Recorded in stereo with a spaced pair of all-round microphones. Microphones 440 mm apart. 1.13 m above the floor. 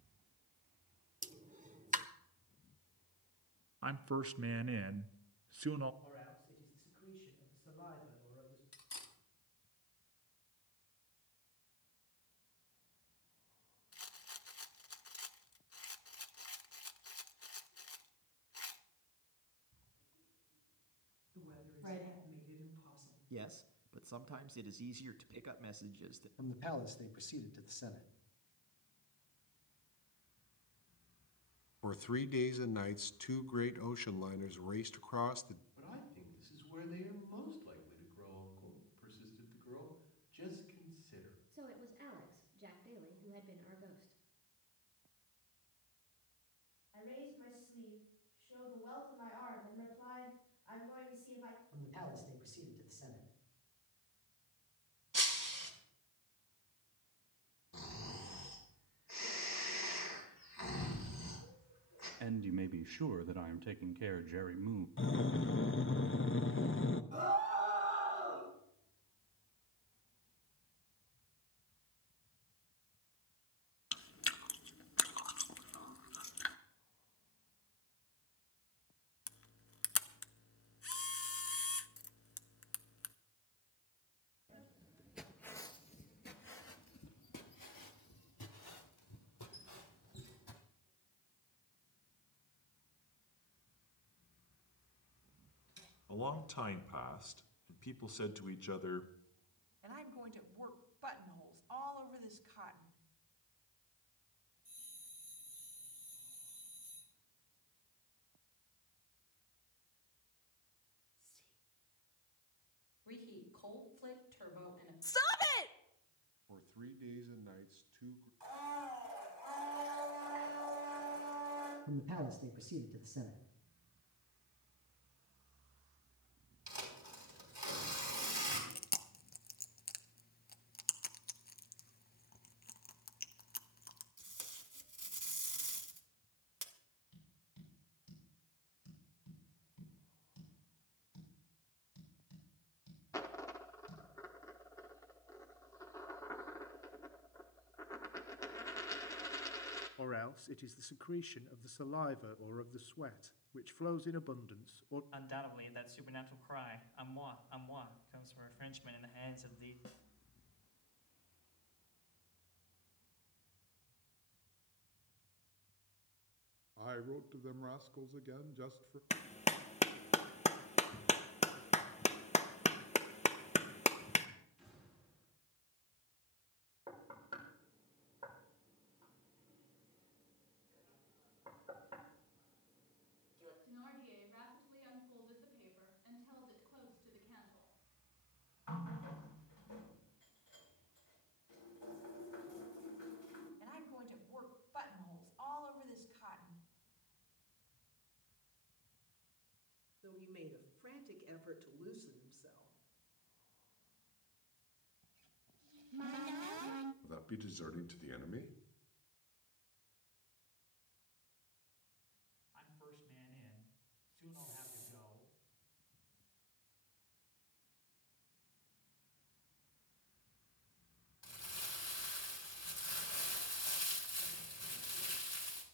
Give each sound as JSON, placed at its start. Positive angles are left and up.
{"t": 1.2, "sound": "a pop", "side_deg": -15, "distance_m": 0.8}
{"t": 3.8, "sound": "a man speaking", "side_deg": -35, "distance_m": 0.6}
{"t": 6.0, "sound": "a man speaking", "side_deg": 25, "distance_m": 7.0}
{"t": 8.7, "sound": "cutlery clinking", "side_deg": 65, "distance_m": 1.6}
{"t": 13.9, "sound": "a rattle", "side_deg": 35, "distance_m": 0.6}
{"t": 19.7, "sound": "writing", "side_deg": -70, "distance_m": 4.5}
{"t": 21.3, "sound": "a woman speaking", "side_deg": -30, "distance_m": 10.0}
{"t": 23.3, "sound": "a man speaking", "side_deg": -40, "distance_m": 0.7}
{"t": 26.4, "sound": "a man speaking", "side_deg": 75, "distance_m": 1.5}
{"t": 31.8, "sound": "a man speaking", "side_deg": 50, "distance_m": 0.6}
{"t": 35.8, "sound": "a man speaking", "side_deg": 65, "distance_m": 5.5}
{"t": 41.5, "sound": "a woman speaking", "side_deg": -20, "distance_m": 2.5}
{"t": 46.9, "sound": "a woman speaking", "side_deg": 85, "distance_m": 7.0}
{"t": 51.7, "sound": "a man speaking", "side_deg": -55, "distance_m": 8.0}
{"t": 55.1, "sound": "breaking glass", "side_deg": -45, "distance_m": 2.0}
{"t": 57.7, "sound": "snoring", "side_deg": 55, "distance_m": 4.0}
{"t": 62.2, "sound": "a man speaking", "side_deg": -65, "distance_m": 0.5}
{"t": 65.0, "sound": "breathing", "side_deg": 30, "distance_m": 0.6}
{"t": 67.1, "sound": "a scream", "side_deg": -20, "distance_m": 7.0}
{"t": 73.9, "sound": "chewing", "side_deg": 30, "distance_m": 0.7}
{"t": 79.3, "sound": "a camera shutter", "side_deg": 30, "distance_m": 0.6}
{"t": 84.5, "sound": "footsteps", "side_deg": -15, "distance_m": 1.4}
{"t": 89.5, "sound": "a squeak", "side_deg": -35, "distance_m": 5.5}
{"t": 96.1, "sound": "a man speaking", "side_deg": 40, "distance_m": 1.2}
{"t": 99.8, "sound": "a woman speaking", "side_deg": -75, "distance_m": 1.6}
{"t": 104.7, "sound": "a bell", "side_deg": -50, "distance_m": 9.5}
{"t": 111.2, "sound": "whispering", "side_deg": 0, "distance_m": 3.0}
{"t": 113.0, "sound": "a woman speaking", "side_deg": 85, "distance_m": 5.0}
{"t": 115.0, "sound": "a shout", "side_deg": 10, "distance_m": 0.5}
{"t": 116.5, "sound": "a man speaking", "side_deg": -70, "distance_m": 0.8}
{"t": 118.4, "sound": "a blender", "side_deg": -65, "distance_m": 6.0}
{"t": 121.9, "sound": "a man speaking", "side_deg": -65, "distance_m": 1.7}
{"t": 126.7, "sound": "tearing paper", "side_deg": -65, "distance_m": 5.0}
{"t": 128.7, "sound": "chewing", "side_deg": 20, "distance_m": 0.6}
{"t": 134.2, "sound": "tape being pulled", "side_deg": -45, "distance_m": 1.3}
{"t": 137.1, "sound": "tapping", "side_deg": 80, "distance_m": 7.5}
{"t": 143.1, "sound": "a dropped coin", "side_deg": 5, "distance_m": 1.3}
{"t": 150.0, "sound": "a man speaking", "side_deg": 30, "distance_m": 0.5}
{"t": 155.1, "sound": "a man speaking", "side_deg": 70, "distance_m": 1.5}
{"t": 159.8, "sound": "a snare drum", "side_deg": 30, "distance_m": 0.9}
{"t": 166.8, "sound": "a man speaking", "side_deg": -25, "distance_m": 0.8}
{"t": 169.1, "sound": "a clap", "side_deg": 15, "distance_m": 0.7}
{"t": 174.6, "sound": "an explosion", "side_deg": 0, "distance_m": 8.5}
{"t": 176.9, "sound": "knocking", "side_deg": -10, "distance_m": 4.5}
{"t": 183.6, "sound": "a woman speaking", "side_deg": -55, "distance_m": 5.0}
{"t": 188.7, "sound": "a running tap", "side_deg": 70, "distance_m": 2.5}
{"t": 193.6, "sound": "a woman speaking", "side_deg": -80, "distance_m": 4.0}
{"t": 200.0, "sound": "a woman speaking", "side_deg": -40, "distance_m": 3.0}
{"t": 205.0, "sound": "a cupboard door", "side_deg": -75, "distance_m": 0.8}
{"t": 207.0, "sound": "a man speaking", "side_deg": 35, "distance_m": 1.4}
{"t": 212.5, "sound": "a man speaking", "side_deg": 80, "distance_m": 4.0}
{"t": 214.3, "sound": "a hiss", "side_deg": -25, "distance_m": 9.5}
{"t": 221.2, "sound": "crumpling", "side_deg": 70, "distance_m": 3.5}